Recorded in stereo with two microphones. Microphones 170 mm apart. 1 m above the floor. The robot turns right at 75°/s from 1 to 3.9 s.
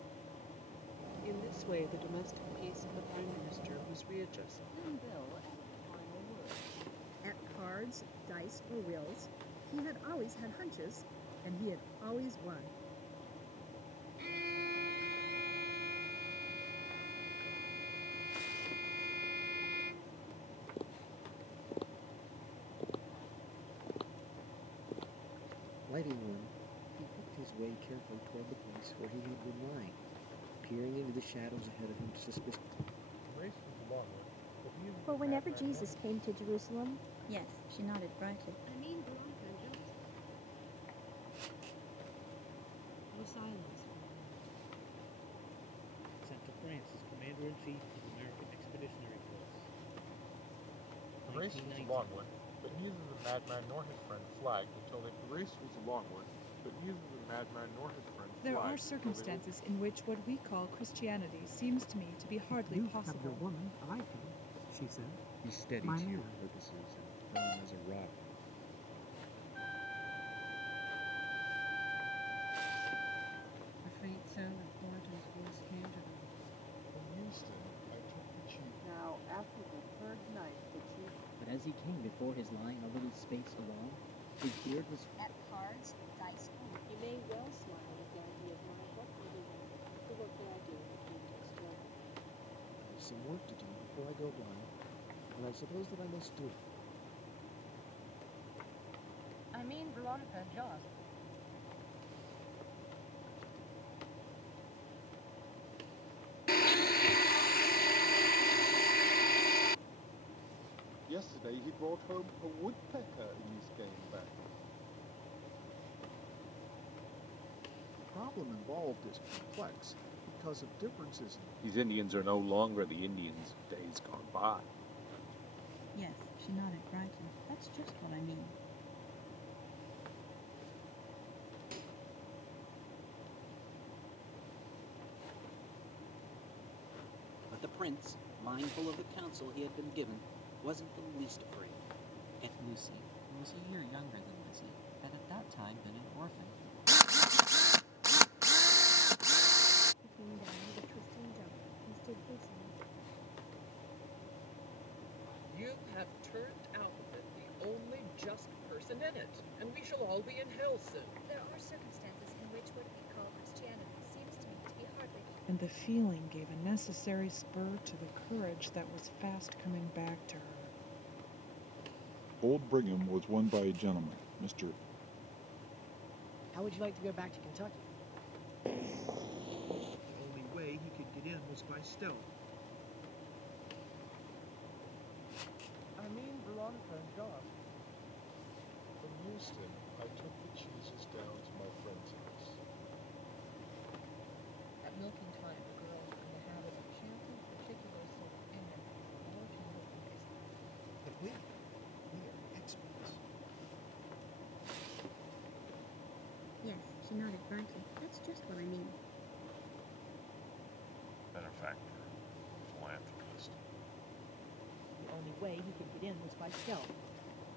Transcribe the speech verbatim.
In this way the domestic peace of the Prime Minister was readjusted. Killing Bill and with the final word. At cards, dice, or wheels, he had always had hunches, and he had always won. Lighting one, he picked his way carefully toward the place where he had been lying, peering into the shadows ahead of him suspiciously. Well, whenever Jesus came to Jerusalem? Yes, she nodded brightly. I mean the long time, Jones. There was silence for a moment. Sent to France as Commander-in-Chief of American Expeditionary Force. The race was a long one, but neither the madman nor his friend flagged until they... The race was a long one, but neither the madman nor his friend flagged. There are circumstances in which what we call Christianity seems to me to be hardly you possible. You have your woman, I have, she said. Be steady My to man. your purposes and firm as a rock. The faint sound of Thornton's voice came to them. From Euston, I took the chief. Now, after the third night, the chief... But as he came before his line a little space along, his beard was... At cards, dice, or... You may well smile at the idea of my helping you win, for what could I do if it came to a struggle? I have some work to do before I go blind, and I suppose that I must do it. I mean Veronica and Joss. Yesterday he brought home a woodpecker in his game bag. The problem involved is complex because of differences in... These Indians are no longer the Indians of days gone by. Yes, she nodded brightly. That's just what I mean. But the prince, mindful of the counsel he had been given, wasn't the least afraid. Aunt Lucy, who was a year younger than Lizzie, had at that time been an orphan. He came down with a twist and jump and stood facing me. You have turned out of it the only just person in it, and we shall all be in hell soon. There are circumstances in which what we call Christianity seems to me to be hardly possible. And the feeling gave a necessary spur to the courage that was fast coming back to her. Old Brigham was won by a gentleman, Mister How would you like to go back to Kentucky? The only way he could get in was by stealth. I mean Veronica and Joss. From Euston, I took the cheeses down to my friend's house. At milking time, the girls were in the habit of chanting a particular sort of air with a low timbre voice. But we, we are experts. Yes, she nodded brightly. That's just what I mean. Benefactor, philanthropist. The only way he could get in was by stealth.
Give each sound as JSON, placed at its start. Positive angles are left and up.
{"t": 1.2, "sound": "a woman speaking", "azimuth_deg": 80}
{"t": 4.7, "sound": "a woman speaking", "side_deg": 30}
{"t": 7.2, "sound": "a woman speaking", "side_deg": -20}
{"t": 14.2, "sound": "a violin", "side_deg": -80}
{"t": 20.8, "sound": "tapping", "side_deg": 35}
{"t": 25.9, "sound": "a man speaking", "side_deg": -55}
{"t": 31.6, "sound": "running footsteps", "side_deg": 25}
{"t": 33.3, "sound": "a man speaking", "side_deg": 70}
{"t": 35.1, "sound": "a woman speaking", "side_deg": -20}
{"t": 37.3, "sound": "a woman speaking", "side_deg": -60}
{"t": 38.7, "sound": "a woman speaking", "side_deg": 45}
{"t": 43.1, "sound": "a woman speaking", "side_deg": 35}
{"t": 46.2, "sound": "a man speaking", "side_deg": 55}
{"t": 51.3, "sound": "a man speaking", "side_deg": -30}
{"t": 55.2, "sound": "a man speaking", "side_deg": 25}
{"t": 58.4, "sound": "a woman speaking", "side_deg": 50}
{"t": 62.5, "sound": "a man speaking", "side_deg": 15}
{"t": 65.4, "sound": "a man speaking", "side_deg": 70}
{"t": 67.3, "sound": "a doorbell", "side_deg": 55}
{"t": 69.5, "sound": "a flute", "side_deg": 0}
{"t": 73.8, "sound": "a woman speaking", "side_deg": 85}
{"t": 76.9, "sound": "a man speaking", "side_deg": 55}
{"t": 78.8, "sound": "a woman speaking", "side_deg": -20}
{"t": 81.4, "sound": "a man speaking", "side_deg": 70}
{"t": 85.2, "sound": "a woman speaking", "side_deg": 20}
{"t": 86.9, "sound": "a woman speaking", "side_deg": 40}
{"t": 92.8, "sound": "a man speaking", "side_deg": 35}
{"t": 99.5, "sound": "a woman speaking", "side_deg": -10}
{"t": 106.5, "sound": "a blender", "side_deg": 65}
{"t": 111.1, "sound": "a man speaking", "side_deg": -25}
{"t": 118.0, "sound": "a man speaking", "side_deg": -25}
{"t": 121.6, "sound": "a man speaking", "side_deg": -25}
{"t": 126.0, "sound": "a woman speaking", "side_deg": 65}
{"t": 131.7, "sound": "a microwave", "side_deg": -55}
{"t": 137.5, "sound": "a man speaking", "side_deg": -35}
{"t": 142.6, "sound": "a man speaking", "side_deg": -30}
{"t": 146.9, "sound": "a drill", "side_deg": -20}
{"t": 150.0, "sound": "a woman speaking", "side_deg": 15}
{"t": 155.5, "sound": "a woman speaking", "side_deg": -75}
{"t": 161.3, "sound": "a woman speaking", "side_deg": -80}
{"t": 165.5, "sound": "a woman speaking", "side_deg": 50}
{"t": 172.4, "sound": "a man speaking", "side_deg": -45}
{"t": 176.5, "sound": "a man speaking", "side_deg": -5}
{"t": 178.7, "sound": "footsteps", "side_deg": -10}
{"t": 180.1, "sound": "a man speaking", "side_deg": -80}
{"t": 186.0, "sound": "a woman speaking", "side_deg": 10}
{"t": 189.0, "sound": "a man speaking", "side_deg": 35}
{"t": 194.8, "sound": "a woman speaking", "side_deg": 75}
{"t": 201.0, "sound": "a man speaking", "side_deg": 50}
{"t": 206.6, "sound": "a woman speaking", "side_deg": 65}
{"t": 211.3, "sound": "a man speaking", "side_deg": 0}
{"t": 215.0, "sound": "a man speaking", "side_deg": -45}